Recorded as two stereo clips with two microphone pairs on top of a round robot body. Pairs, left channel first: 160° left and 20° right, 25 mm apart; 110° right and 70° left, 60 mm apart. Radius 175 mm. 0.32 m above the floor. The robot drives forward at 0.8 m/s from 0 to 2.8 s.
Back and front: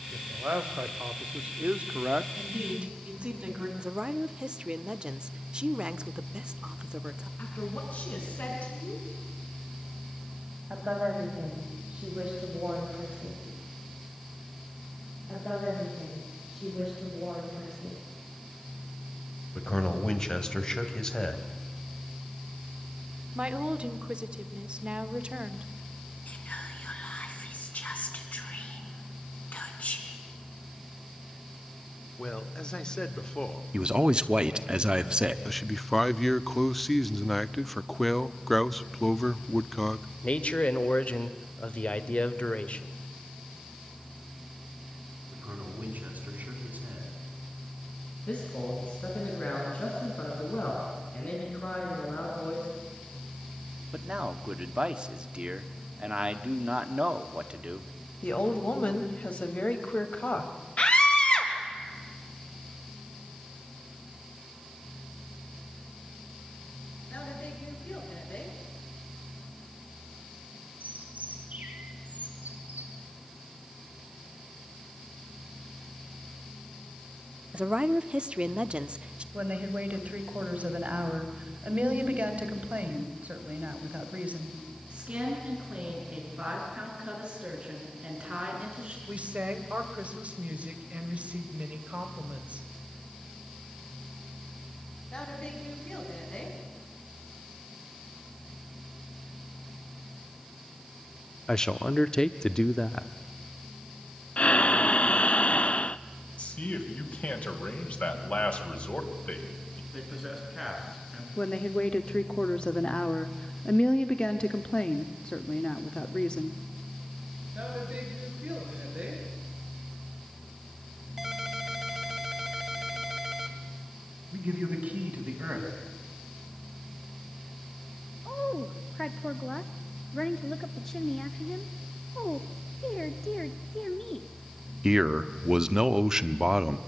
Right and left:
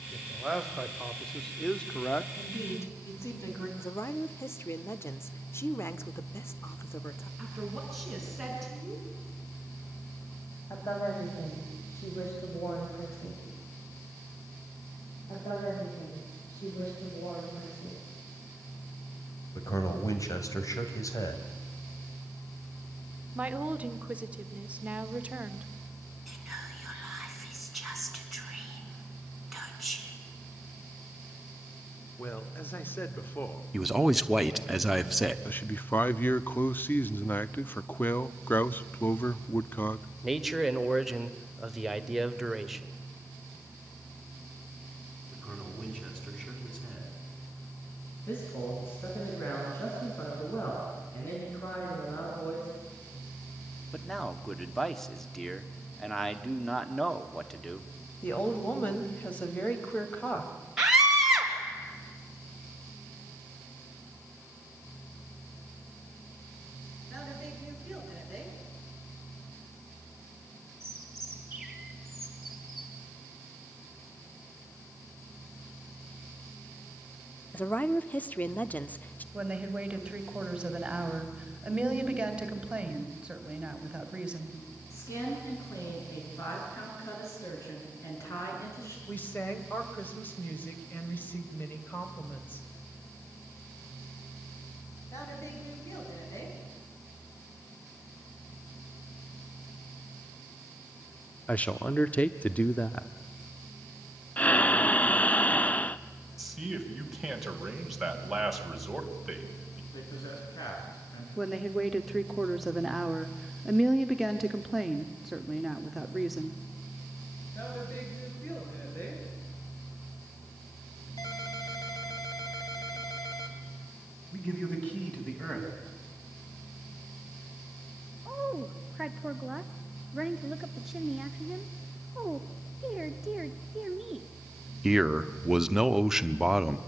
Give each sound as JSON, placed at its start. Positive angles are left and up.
{"t": 0.1, "sound": "a man speaking", "azimuth_deg": -10, "distance_m": 2.5}
{"t": 2.4, "sound": "a woman speaking", "azimuth_deg": -60, "distance_m": 4.5}
{"t": 3.8, "sound": "a woman speaking", "azimuth_deg": -65, "distance_m": 1.2}
{"t": 7.4, "sound": "a woman speaking", "azimuth_deg": 160, "distance_m": 6.0}
{"t": 10.7, "sound": "a woman speaking", "azimuth_deg": -70, "distance_m": 3.5}
{"t": 15.3, "sound": "a woman speaking", "azimuth_deg": -125, "distance_m": 9.5}
{"t": 19.6, "sound": "a man speaking", "azimuth_deg": -140, "distance_m": 2.5}
{"t": 23.4, "sound": "a woman speaking", "azimuth_deg": 25, "distance_m": 1.6}
{"t": 26.3, "sound": "whispering", "azimuth_deg": 155, "distance_m": 4.0}
{"t": 32.2, "sound": "a man speaking", "azimuth_deg": -165, "distance_m": 1.7}
{"t": 33.7, "sound": "a man speaking", "azimuth_deg": 10, "distance_m": 1.1}
{"t": 35.5, "sound": "a man speaking", "azimuth_deg": -140, "distance_m": 0.8}
{"t": 40.2, "sound": "a man speaking", "azimuth_deg": 150, "distance_m": 1.6}
{"t": 45.3, "sound": "a man speaking", "azimuth_deg": -30, "distance_m": 5.5}
{"t": 48.3, "sound": "a man speaking", "azimuth_deg": -165, "distance_m": 5.0}
{"t": 53.9, "sound": "a man speaking", "azimuth_deg": -10, "distance_m": 1.5}
{"t": 58.2, "sound": "a woman speaking", "azimuth_deg": 180, "distance_m": 3.0}
{"t": 60.8, "sound": "a scream", "azimuth_deg": 145, "distance_m": 2.0}
{"t": 67.1, "sound": "a woman speaking", "azimuth_deg": 160, "distance_m": 8.0}
{"t": 70.8, "sound": "a bird", "azimuth_deg": -25, "distance_m": 3.0}
{"t": 77.5, "sound": "a woman speaking", "azimuth_deg": -45, "distance_m": 1.0}
{"t": 79.3, "sound": "a woman speaking", "azimuth_deg": 5, "distance_m": 3.0}
{"t": 84.9, "sound": "a woman speaking", "azimuth_deg": -70, "distance_m": 7.5}
{"t": 89.1, "sound": "a woman speaking", "azimuth_deg": -50, "distance_m": 3.0}
{"t": 95.1, "sound": "a woman speaking", "azimuth_deg": -155, "distance_m": 5.5}
{"t": 101.5, "sound": "a man speaking", "azimuth_deg": 180, "distance_m": 0.9}
{"t": 104.4, "sound": "breathing", "azimuth_deg": 175, "distance_m": 0.5}
{"t": 106.4, "sound": "a man speaking", "azimuth_deg": 150, "distance_m": 3.5}
{"t": 109.9, "sound": "a man speaking", "azimuth_deg": -110, "distance_m": 5.5}
{"t": 111.4, "sound": "a woman speaking", "azimuth_deg": 140, "distance_m": 1.3}
{"t": 117.5, "sound": "a woman speaking", "azimuth_deg": -55, "distance_m": 6.5}
{"t": 121.2, "sound": "a ringtone", "azimuth_deg": -100, "distance_m": 1.8}
{"t": 124.3, "sound": "a man speaking", "azimuth_deg": -40, "distance_m": 4.5}
{"t": 128.2, "sound": "a woman speaking", "azimuth_deg": 125, "distance_m": 1.2}
{"t": 134.8, "sound": "a man speaking", "azimuth_deg": 30, "distance_m": 1.0}